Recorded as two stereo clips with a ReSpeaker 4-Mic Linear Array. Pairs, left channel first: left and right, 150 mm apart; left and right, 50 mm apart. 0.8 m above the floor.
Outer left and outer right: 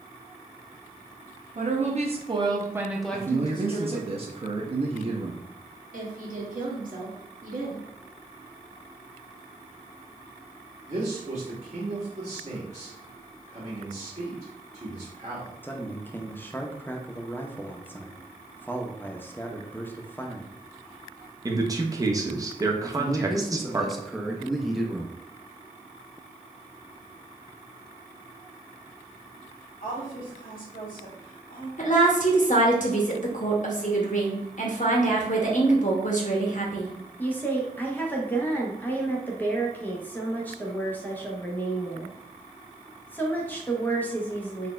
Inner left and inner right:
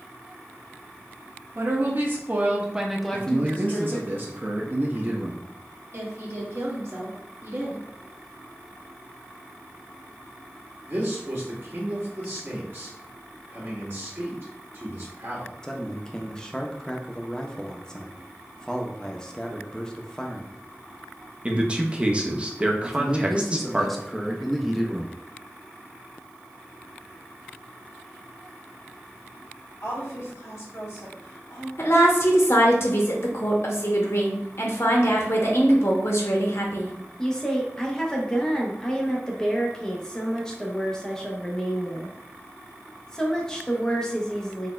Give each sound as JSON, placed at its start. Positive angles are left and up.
{"t": 1.6, "sound": "a woman speaking", "side_deg": -55, "distance_m": 1.0}
{"t": 3.1, "sound": "a man speaking", "side_deg": -40, "distance_m": 0.5}
{"t": 5.9, "sound": "a woman speaking", "side_deg": -65, "distance_m": 1.4}
{"t": 10.9, "sound": "a man speaking", "side_deg": -55, "distance_m": 1.6}
{"t": 15.6, "sound": "a man speaking", "side_deg": 15, "distance_m": 0.5}
{"t": 21.4, "sound": "a man speaking", "side_deg": -25, "distance_m": 0.6}
{"t": 22.8, "sound": "a man speaking", "side_deg": 0, "distance_m": 0.6}
{"t": 29.8, "sound": "a woman speaking", "side_deg": 70, "distance_m": 1.9}
{"t": 31.8, "sound": "a woman speaking", "side_deg": 60, "distance_m": 0.9}
{"t": 37.2, "sound": "a woman speaking", "side_deg": 10, "distance_m": 0.7}